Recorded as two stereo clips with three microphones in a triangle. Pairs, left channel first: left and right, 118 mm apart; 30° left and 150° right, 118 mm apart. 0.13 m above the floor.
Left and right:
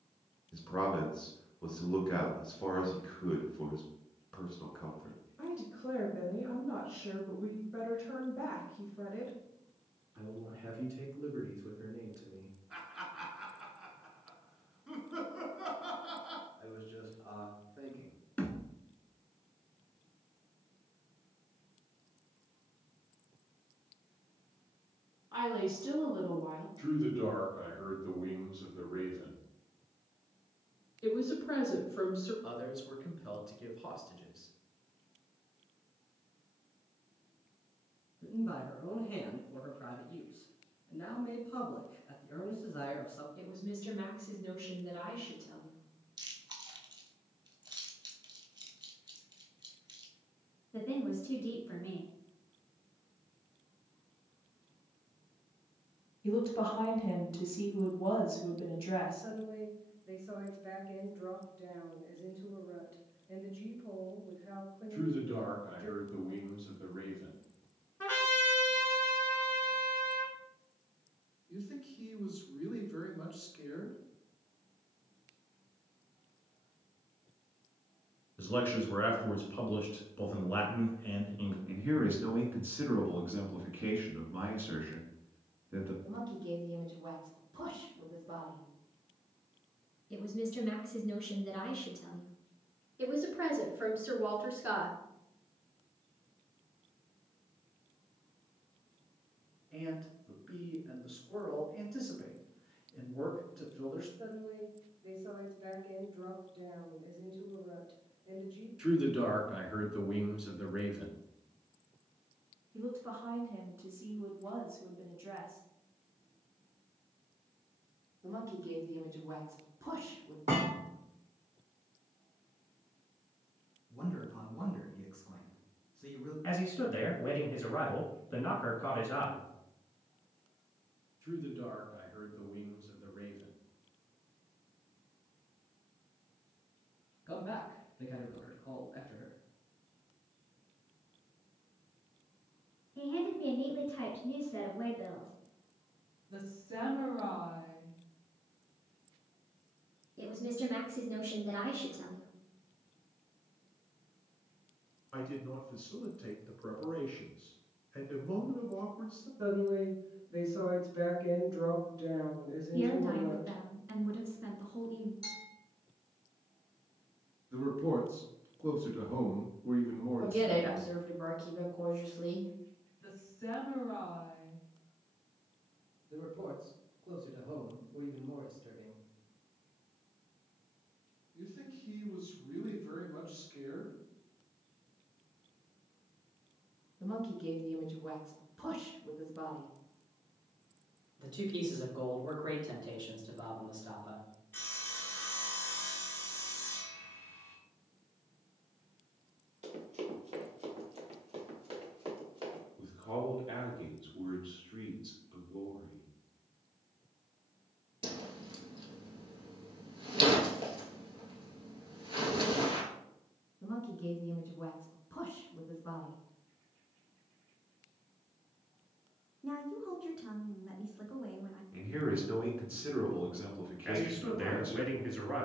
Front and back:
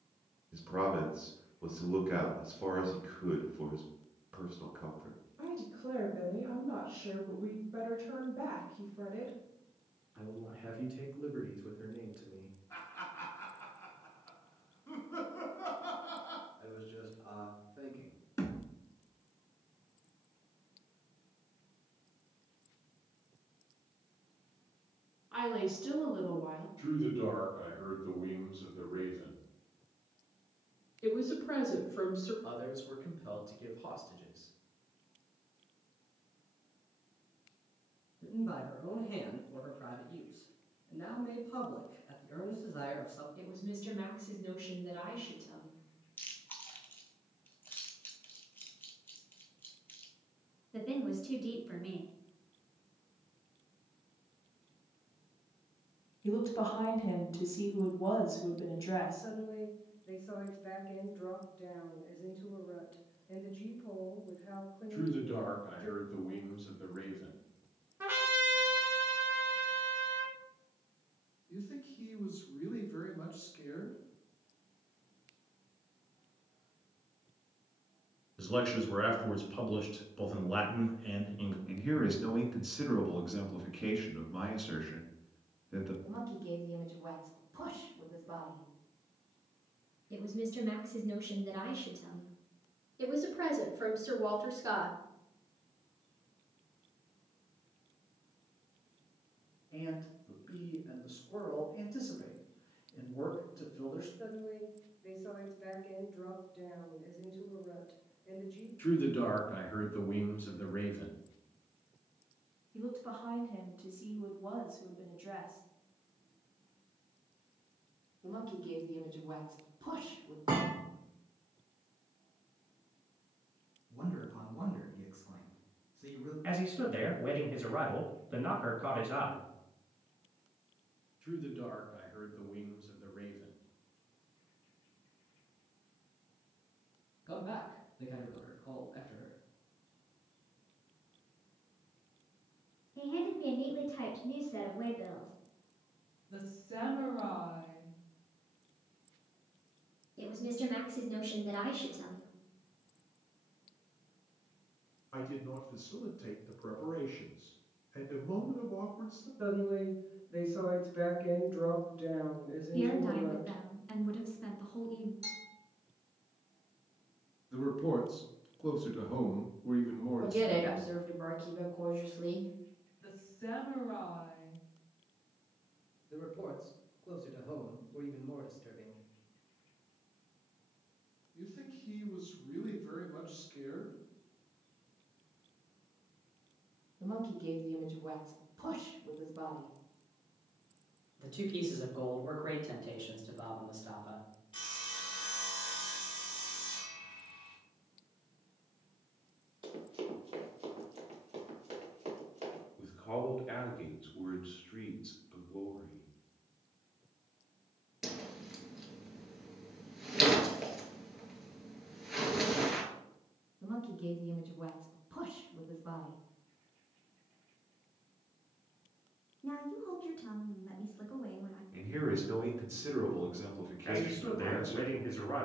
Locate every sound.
0.5 s a man speaking: 160° left, 1.1 m
5.4 s a woman speaking: 165° right, 1.7 m
10.2 s a man speaking: 80° right, 1.6 m
12.7 s laughter: 10° right, 1.2 m
16.6 s a man speaking: 135° right, 1.4 m
18.4 s a thud: 35° left, 0.7 m
25.3 s a woman speaking: 65° right, 1.8 m
26.8 s a man speaking: 120° right, 1.8 m
31.0 s a woman speaking: 55° left, 1.4 m
32.4 s a man speaking: 175° right, 1.3 m
38.2 s a man speaking: 45° left, 1.8 m
43.4 s a woman speaking: 115° right, 1.9 m
46.2 s chewing: 45° right, 0.8 m
50.7 s a woman speaking: 120° left, 1.1 m
56.2 s a woman speaking: 60° left, 1.3 m
59.2 s a woman speaking: 35° right, 1.8 m
64.9 s a man speaking: 55° right, 1.8 m
68.0 s a trumpet: 155° left, 1.3 m
71.5 s a man speaking: straight ahead, 1.3 m
78.4 s a man speaking: 105° left, 1.1 m
81.7 s a man speaking: 70° right, 1.1 m
86.0 s a woman speaking: 105° right, 1.9 m
90.1 s a woman speaking: straight behind, 1.7 m
93.0 s a woman speaking: 145° right, 1.1 m
99.7 s a man speaking: 5° left, 1.4 m
104.2 s a woman speaking: 60° right, 2 m
108.8 s a man speaking: 15° right, 1.1 m
112.7 s a woman speaking: 105° right, 1.1 m
118.2 s a woman speaking: 140° right, 1.5 m
120.5 s a thud: 100° right, 2 m
123.9 s a man speaking: 165° left, 1.5 m
126.4 s a man speaking: 155° left, 1.4 m
131.2 s a man speaking: 75° right, 1.3 m
137.3 s a man speaking: 40° left, 1.6 m
142.9 s a woman speaking: 45° left, 1.7 m
146.3 s a woman speaking: 125° right, 1.7 m
150.2 s a woman speaking: 130° right, 1.3 m
155.1 s a man speaking: 25° left, 1.5 m
159.4 s a woman speaking: 90° right, 1.9 m
162.7 s a woman speaking: 40° right, 1.2 m
165.2 s a bell: 125° right, 1.7 m
167.5 s a man speaking: 70° right, 1.1 m
170.2 s a woman speaking: 175° right, 1.5 m
173.0 s a woman speaking: 65° left, 1.7 m
176.1 s a man speaking: 60° right, 1.9 m
181.3 s a man speaking: 45° right, 1.9 m
187.0 s a woman speaking: 175° right, 1.5 m
191.2 s a man speaking: 115° right, 1.9 m
194.5 s sawing: 30° left, 1.0 m
199.6 s running footsteps: 100° right, 1.5 m; by 202.6 s 135° right, 2.5 m
202.8 s a man speaking: 50° right, 1.8 m
208.0 s a whoosh: 60° right, 1.0 m
213.6 s a woman speaking: 145° left, 1.3 m
219.4 s a woman speaking: 20° right, 1.2 m
221.7 s a man speaking: 150° right, 1.4 m
223.8 s a man speaking: 5° right, 1.7 m